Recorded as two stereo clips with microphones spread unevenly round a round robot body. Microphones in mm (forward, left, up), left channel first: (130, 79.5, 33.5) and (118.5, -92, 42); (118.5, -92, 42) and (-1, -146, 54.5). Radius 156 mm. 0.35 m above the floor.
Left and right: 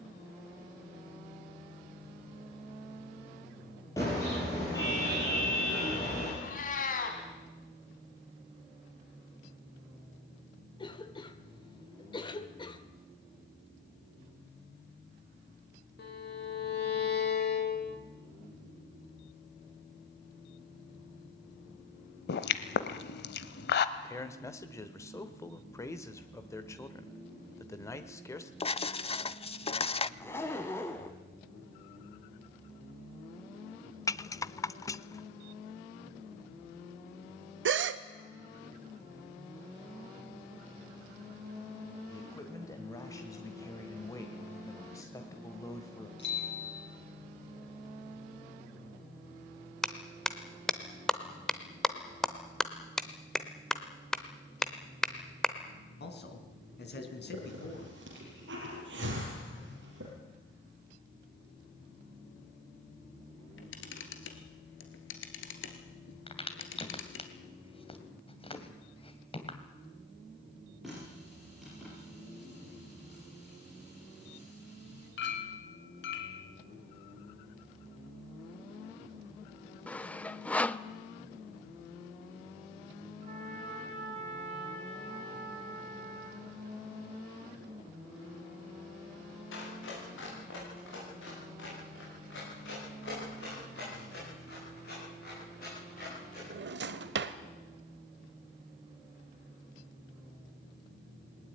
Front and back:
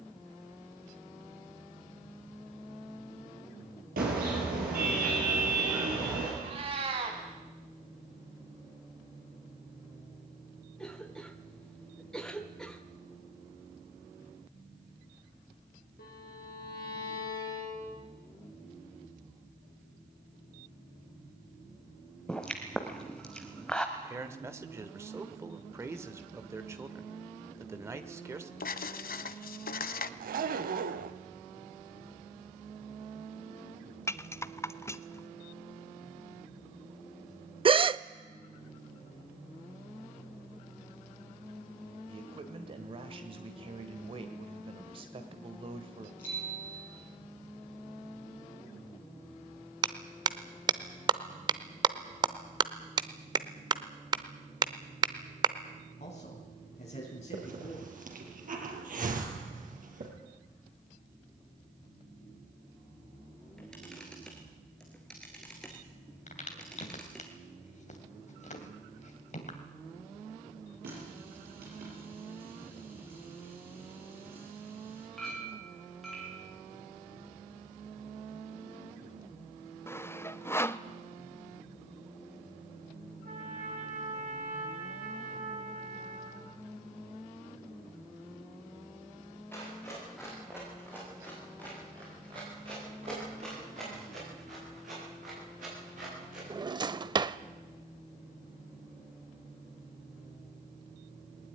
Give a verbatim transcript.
Parents' messages were so full of praises of their children that the night scarcely passed. The equipment and rations we carried in weight would have been a respectable load for us. Also, as has been said before,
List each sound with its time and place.
4.0 s a car horn: 165° left, 5 m
6.4 s a cat meowing: 140° left, 1.2 m
10.8 s a cough: 95° left, 1.5 m
16.0 s a violin: 60° left, 4 m
22.3 s a pop: 110° left, 0.8 m
23.9 s a man speaking: 140° left, 1.2 m
28.6 s writing: 25° left, 0.7 m
30.2 s a zipper: 170° left, 0.6 m
34.1 s a rattle: 45° left, 0.5 m
37.6 s a gasp: 100° right, 0.7 m
42.1 s a man speaking: 155° left, 1.5 m
46.2 s a bicycle bell: 75° left, 8 m
49.8 s a clap: 165° left, 0.7 m
56.0 s a man speaking: 75° left, 3.5 m
57.3 s a hiss: 140° right, 5 m
63.3 s a camera shutter: 115° left, 1.7 m
66.3 s a crack: 35° left, 2.5 m
70.8 s a running tap: 175° left, 7.5 m
75.2 s a clink: 115° left, 2.5 m
79.9 s sawing: 25° left, 0.7 m
83.2 s a trumpet: 150° right, 3 m
89.5 s running footsteps: 110° left, 8.5 m; by 96.4 s 150° left, 14.5 m
96.5 s a drawer: 95° right, 0.9 m